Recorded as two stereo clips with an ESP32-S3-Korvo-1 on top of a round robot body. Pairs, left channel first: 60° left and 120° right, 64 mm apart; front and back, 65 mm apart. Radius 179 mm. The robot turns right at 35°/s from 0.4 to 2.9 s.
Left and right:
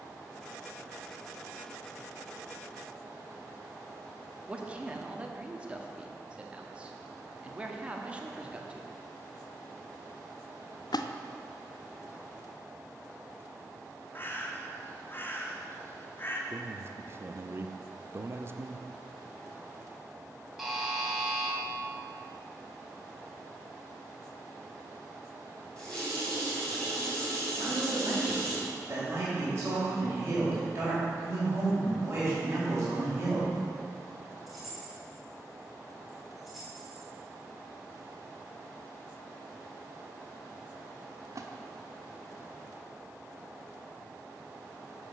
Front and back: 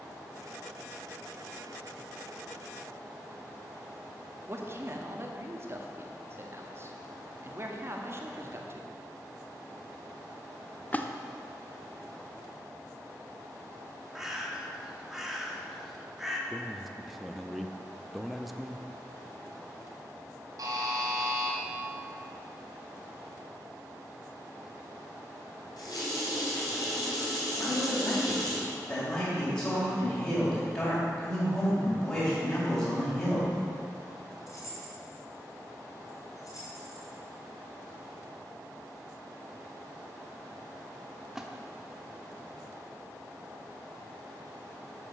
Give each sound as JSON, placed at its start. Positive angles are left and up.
{"t": 4.5, "sound": "a man speaking", "azimuth_deg": 175, "distance_m": 1.6}
{"t": 10.9, "sound": "a splash", "azimuth_deg": 70, "distance_m": 0.6}
{"t": 14.2, "sound": "a bird", "azimuth_deg": 100, "distance_m": 1.6}
{"t": 16.5, "sound": "a man speaking", "azimuth_deg": -90, "distance_m": 0.9}
{"t": 20.6, "sound": "a buzzer", "azimuth_deg": 155, "distance_m": 2.5}
{"t": 25.8, "sound": "a running tap", "azimuth_deg": -15, "distance_m": 3.5}
{"t": 27.6, "sound": "a man speaking", "azimuth_deg": -55, "distance_m": 3.5}
{"t": 34.5, "sound": "keys jangling", "azimuth_deg": -30, "distance_m": 2.5}
{"t": 41.4, "sound": "a splash", "azimuth_deg": -95, "distance_m": 1.1}